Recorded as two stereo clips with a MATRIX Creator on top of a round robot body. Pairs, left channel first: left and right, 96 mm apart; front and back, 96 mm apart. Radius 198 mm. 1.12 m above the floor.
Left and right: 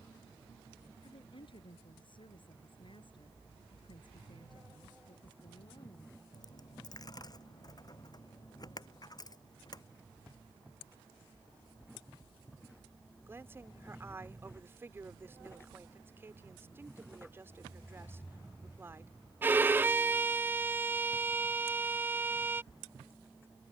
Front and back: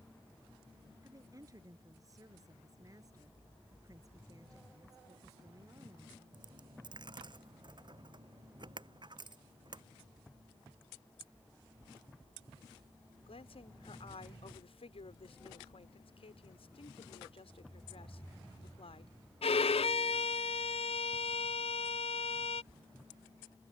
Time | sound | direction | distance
1.0 | a woman speaking | 125° left | ?
6.3 | a dropped coin | 140° left | ?
13.3 | a woman speaking | 25° right | ?
19.4 | a violin | 20° right | ?